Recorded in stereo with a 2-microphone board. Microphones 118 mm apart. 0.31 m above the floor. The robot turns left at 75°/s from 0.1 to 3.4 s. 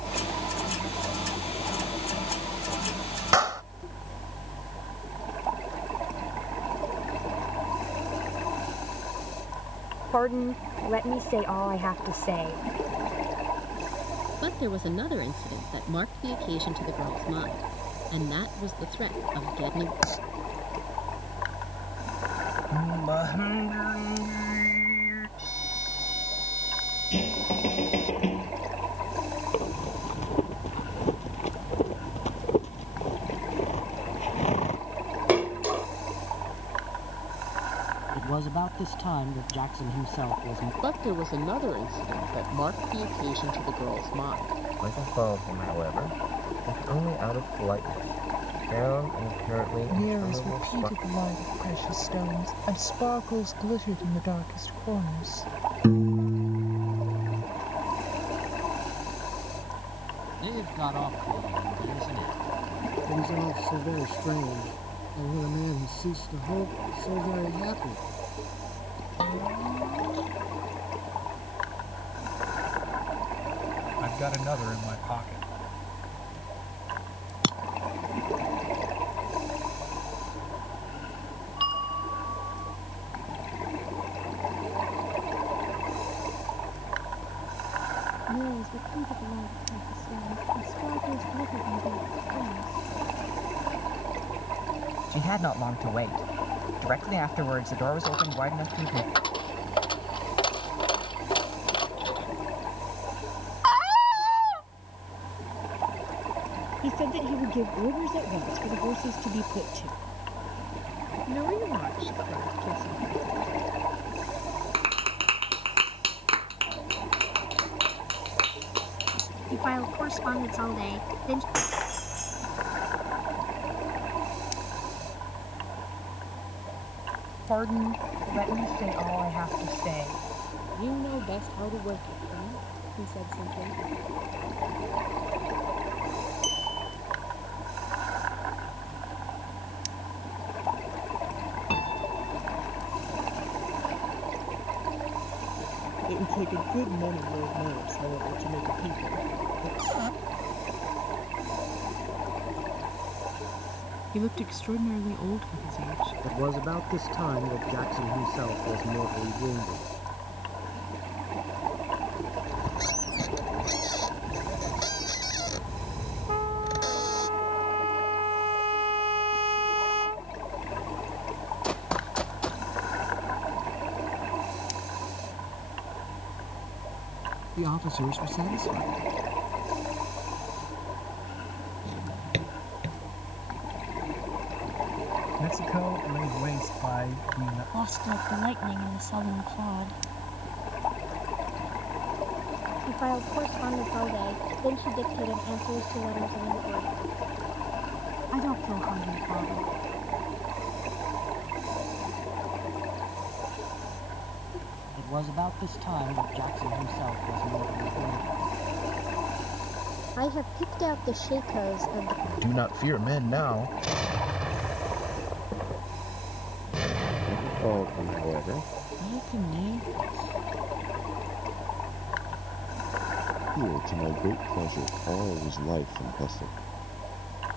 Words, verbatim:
Pardon, let me say all I have to say. But there was another incident that marked the occasion to the girl's mind, and that was the threat of getting... It was about this time that Jackson himself was... But there was another incident that marked the occasion to the girl's mind. Michael followed him, however, if only out of politeness. Found an apparently Nearest repeated the light of precious stones, and sparkles glittered in the darkest corners. They've got off feeding him, there's an end. Things are all so very strange, and when a man has ceased to hope, so very happy. I've got another in my pocket. Mirrors repeated the light of precious stones, and sparkles glittered in the darkest corners. She had not long to wait. Directly afterwards, the door was opened wide enough to admit... He said that he would give orders at once for the horses to be put to. No remark, she cried, kissing him. He filed correspondence all day, then... Pardon, let me say all I have to say. You know best how to work it, friend, he said simply. It would take a good many red lamps, however, to make a people. He looked extraordinarily old for his age. It was about this time that Jackson himself was mortally wounded. The officers were satisfied. Mexico laid waste by the United... Lost like the lightning in the southern clod. He filed correspondence all day, then she dictated answers to letters of inquiry. I don't feel hungry, Father. It was about this time that Jackson himself was mortally wounded. I have picked out the shakos of the... Do not fear men now. Michael followed him, however. Welcome, Nantes. Here, to my great pleasure, all was life and bustle.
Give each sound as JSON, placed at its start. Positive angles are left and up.
{"t": 3.3, "sound": "a clap", "side_deg": -30}
{"t": 10.1, "sound": "a woman speaking", "side_deg": 20}
{"t": 14.4, "sound": "a woman speaking", "side_deg": -45}
{"t": 20.0, "sound": "writing", "side_deg": 30}
{"t": 22.7, "sound": "singing", "side_deg": 30}
{"t": 25.4, "sound": "a violin", "side_deg": 80}
{"t": 27.1, "sound": "knocking", "side_deg": 75}
{"t": 29.5, "sound": "breathing", "side_deg": 75}
{"t": 35.3, "sound": "a splash", "side_deg": -15}
{"t": 38.1, "sound": "a man speaking", "side_deg": 65}
{"t": 40.8, "sound": "a woman speaking", "side_deg": -40}
{"t": 44.8, "sound": "a man speaking", "side_deg": 20}
{"t": 49.9, "sound": "a woman speaking", "side_deg": 30}
{"t": 55.8, "sound": "a piano", "side_deg": -25}
{"t": 60.4, "sound": "a man speaking", "side_deg": -40}
{"t": 63.1, "sound": "a man speaking", "side_deg": 50}
{"t": 69.2, "sound": "a bell", "side_deg": 60}
{"t": 74.0, "sound": "a man speaking", "side_deg": 0}
{"t": 77.4, "sound": "breaking glass", "side_deg": -45}
{"t": 81.6, "sound": "a bell", "side_deg": -45}
{"t": 88.3, "sound": "a woman speaking", "side_deg": 35}
{"t": 95.1, "sound": "a man speaking", "side_deg": 30}
{"t": 98.0, "sound": "a dropped coin", "side_deg": 45}
{"t": 103.6, "sound": "a scream", "side_deg": -10}
{"t": 106.8, "sound": "a woman speaking", "side_deg": -80}
{"t": 111.3, "sound": "a woman speaking", "side_deg": 5}
{"t": 114.7, "sound": "a clap", "side_deg": -55}
{"t": 119.5, "sound": "a woman speaking", "side_deg": 0}
{"t": 121.5, "sound": "breaking glass", "side_deg": 0}
{"t": 127.5, "sound": "a woman speaking", "side_deg": -10}
{"t": 130.7, "sound": "a woman speaking", "side_deg": 50}
{"t": 136.4, "sound": "a clink", "side_deg": -70}
{"t": 141.7, "sound": "a piano", "side_deg": 60}
{"t": 146.1, "sound": "a woman speaking", "side_deg": 55}
{"t": 149.8, "sound": "a cupboard door", "side_deg": -40}
{"t": 154.1, "sound": "a woman speaking", "side_deg": 0}
{"t": 156.2, "sound": "a man speaking", "side_deg": -30}
{"t": 162.5, "sound": "a squeak", "side_deg": 35}
{"t": 166.3, "sound": "a trumpet", "side_deg": -55}
{"t": 171.6, "sound": "running footsteps", "side_deg": 10}
{"t": 177.6, "sound": "a man speaking", "side_deg": -55}
{"t": 181.8, "sound": "a drawer", "side_deg": -70}
{"t": 185.4, "sound": "a man speaking", "side_deg": 25}
{"t": 187.7, "sound": "a woman speaking", "side_deg": -60}
{"t": 192.9, "sound": "a woman speaking", "side_deg": 15}
{"t": 198.3, "sound": "a woman speaking", "side_deg": -20}
{"t": 205.0, "sound": "a man speaking", "side_deg": -55}
{"t": 210.2, "sound": "a woman speaking", "side_deg": 30}
{"t": 212.2, "sound": "a man speaking", "side_deg": 35}
{"t": 213.8, "sound": "an explosion", "side_deg": -10}
{"t": 217.3, "sound": "a man speaking", "side_deg": 15}
{"t": 219.0, "sound": "a woman speaking", "side_deg": -60}
{"t": 223.6, "sound": "a man speaking", "side_deg": 35}